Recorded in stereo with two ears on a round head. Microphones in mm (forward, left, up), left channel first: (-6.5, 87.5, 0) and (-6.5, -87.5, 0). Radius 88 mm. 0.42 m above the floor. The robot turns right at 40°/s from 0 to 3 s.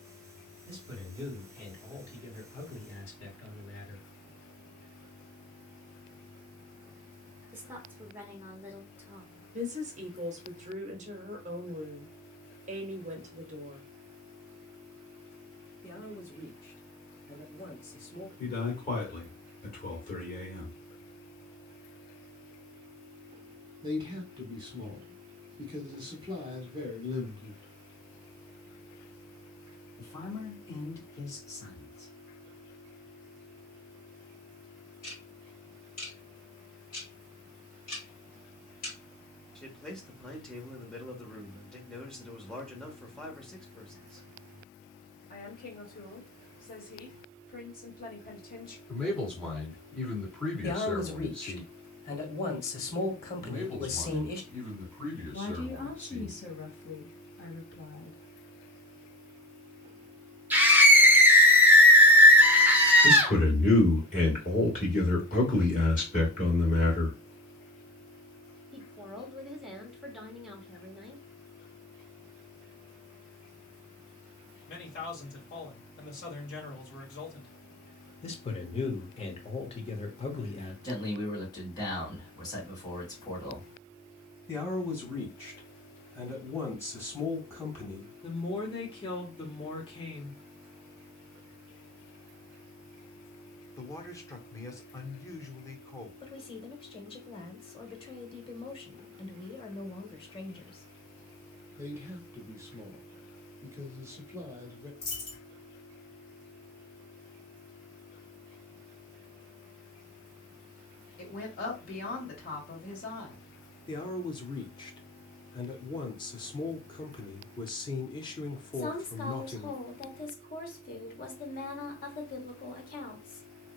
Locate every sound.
0.7 s a man speaking: 35° right, 2.5 m; by 4.1 s 55° left, 2.5 m
7.5 s a woman speaking: 10° right (ahead or behind), 1.2 m
9.5 s a woman speaking: 35° right (ahead or behind), 1.0 m
15.8 s a man speaking: 45° left (ahead or behind), 2 m
18.4 s a man speaking: 45° left (ahead or behind), 1.7 m
23.8 s a man speaking: 20° right (ahead or behind), 1.4 m
30.0 s a woman speaking: 15° left (ahead or behind), 1.3 m
35.0 s ticking: 45° left (ahead or behind), 2.5 m
39.5 s a man speaking: 5° left (ahead or behind), 1.0 m
45.3 s a woman speaking: 45° left (ahead or behind), 1.5 m
48.9 s a man speaking: 5° left (ahead or behind), 1.5 m
50.6 s a man speaking: 45° left (ahead or behind), 1.5 m
53.4 s a man speaking: 10° left (ahead or behind), 2.5 m
55.3 s a woman speaking: 60° left (ahead or behind), 2.5 m
60.5 s a scream: 10° right (ahead or behind), 0.8 m
63.0 s a man speaking: 40° left (ahead or behind), 1.8 m
68.7 s a woman speaking: centre (ahead or behind), 0.9 m
74.7 s a man speaking: 55° left (ahead or behind), 1.7 m
78.2 s a man speaking: 30° left (ahead or behind), 1.0 m
80.8 s a man speaking: 20° left (ahead or behind), 2 m
84.5 s a man speaking: 15° left (ahead or behind), 2.5 m
88.2 s a woman speaking: 25° left (ahead or behind), 0.9 m
93.8 s a man speaking: 15° left (ahead or behind), 0.8 m
96.2 s a woman speaking: 25° left (ahead or behind), 1.0 m
101.8 s a man speaking: 15° right (ahead or behind), 0.9 m
105.0 s a dropped coin: 45° left (ahead or behind), 2.5 m
111.2 s a woman speaking: 45° left (ahead or behind), 2 m
113.9 s a man speaking: 25° left (ahead or behind), 0.8 m
118.7 s a woman speaking: 45° left (ahead or behind), 1.2 m